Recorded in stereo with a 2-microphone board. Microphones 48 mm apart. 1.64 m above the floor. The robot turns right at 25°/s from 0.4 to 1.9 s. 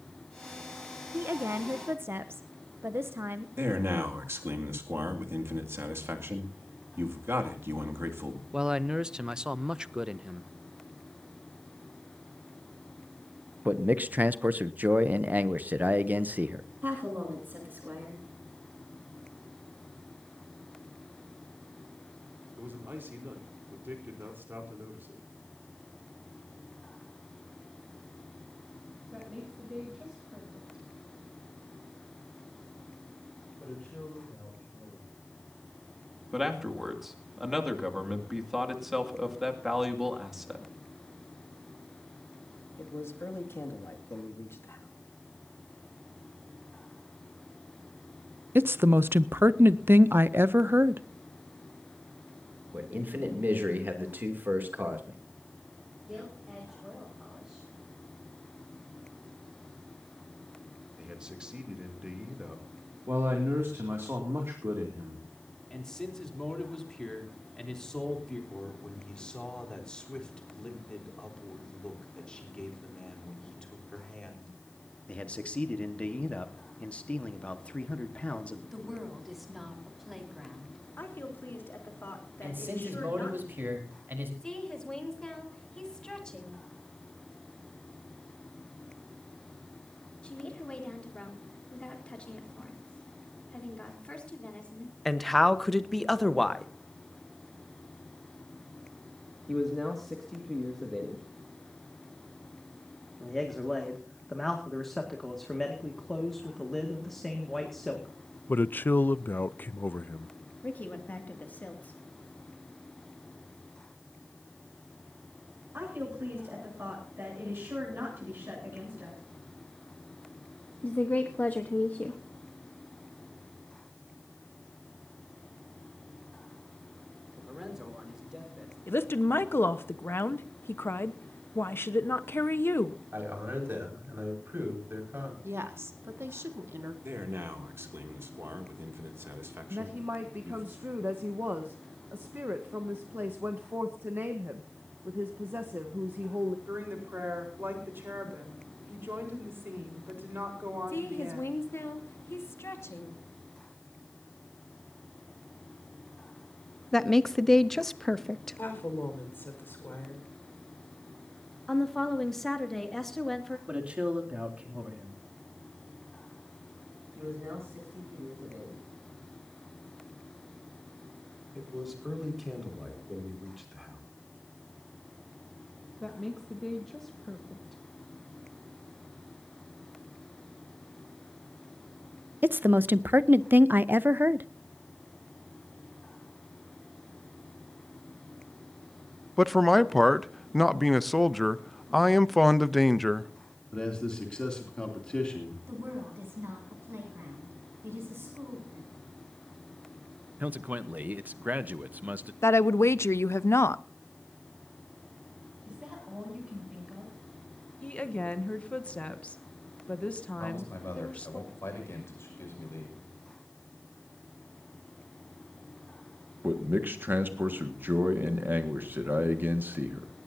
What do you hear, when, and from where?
1.1 s a woman speaking: 55° right (ahead or behind), 0.8 m; by 3.5 s 60° right (ahead or behind), 0.8 m
3.6 s a man speaking: 65° right (ahead or behind), 2.5 m
8.5 s a man speaking: 20° right (ahead or behind), 0.6 m
13.7 s a man speaking: 40° right (ahead or behind), 0.7 m
16.8 s a woman speaking: 45° right (ahead or behind), 10 m
22.6 s a man speaking: 50° right (ahead or behind), 4 m
29.1 s a woman speaking: 15° right (ahead or behind), 4 m
33.6 s a man speaking: 25° left (ahead or behind), 6 m
36.3 s a man speaking: 10° right (ahead or behind), 2 m
42.8 s a man speaking: 65° left (ahead or behind), 2 m
48.5 s a woman speaking: 55° right (ahead or behind), 0.6 m
52.7 s a man speaking: 45° right (ahead or behind), 3 m
56.0 s a woman speaking: 10° right (ahead or behind), 7 m
61.0 s a man speaking: 20° right (ahead or behind), 3 m
63.1 s a man speaking: 65° right (ahead or behind), 2.5 m
65.7 s a man speaking: 15° left (ahead or behind), 3.5 m
68.5 s a man speaking: 20° left (ahead or behind), 4 m
75.1 s a man speaking: 25° left (ahead or behind), 1.5 m
78.7 s a woman speaking: centre (ahead or behind), 4.5 m
81.0 s a woman speaking: 55° left (ahead or behind), 3.5 m
82.4 s a man speaking: 50° right (ahead or behind), 4 m
84.4 s a woman speaking: 15° left (ahead or behind), 3.5 m
90.2 s a woman speaking: 25° left (ahead or behind), 4 m
95.0 s a man speaking: 5° left (ahead or behind), 1.1 m
99.5 s a man speaking: 5° left (ahead or behind), 2 m
103.2 s a man speaking: 5° left (ahead or behind), 2 m
108.5 s a man speaking: 45° left (ahead or behind), 0.5 m
110.6 s a woman speaking: 40° left (ahead or behind), 2.5 m
115.7 s a woman speaking: 55° right (ahead or behind), 8.5 m
120.8 s a woman speaking: 35° left (ahead or behind), 1.1 m
127.4 s a man speaking: 15° right (ahead or behind), 5 m
128.9 s a woman speaking: 55° left (ahead or behind), 1.1 m
133.1 s a man speaking: 50° right (ahead or behind), 5.5 m
135.4 s a woman speaking: 65° right (ahead or behind), 1.9 m
137.0 s a man speaking: 60° right (ahead or behind), 2.5 m
139.7 s a woman speaking: 50° right (ahead or behind), 1.1 m
146.7 s a woman speaking: 55° right (ahead or behind), 4.5 m
150.9 s a woman speaking: 70° left (ahead or behind), 2.5 m
156.9 s a woman speaking: 5° left (ahead or behind), 0.9 m
158.6 s a woman speaking: 50° left (ahead or behind), 5 m
161.7 s a woman speaking: 5° left (ahead or behind), 2 m
163.7 s a man speaking: 30° right (ahead or behind), 3 m
167.2 s a man speaking: 60° right (ahead or behind), 9 m
171.6 s a man speaking: 5° right (ahead or behind), 5 m
176.0 s a woman speaking: 5° left (ahead or behind), 1.3 m
182.4 s a woman speaking: 45° right (ahead or behind), 0.5 m
189.4 s a man speaking: centre (ahead or behind), 0.6 m
193.7 s a man speaking: 20° left (ahead or behind), 3 m
195.7 s a woman speaking: 60° right (ahead or behind), 8.5 m
200.4 s a man speaking: 40° right (ahead or behind), 0.9 m
202.4 s a woman speaking: 75° left (ahead or behind), 0.6 m
205.7 s a woman speaking: 25° right (ahead or behind), 8 m
207.8 s a woman speaking: 25° left (ahead or behind), 1.1 m
210.4 s a man speaking: 65° left (ahead or behind), 6 m
216.4 s a man speaking: 50° right (ahead or behind), 1.8 m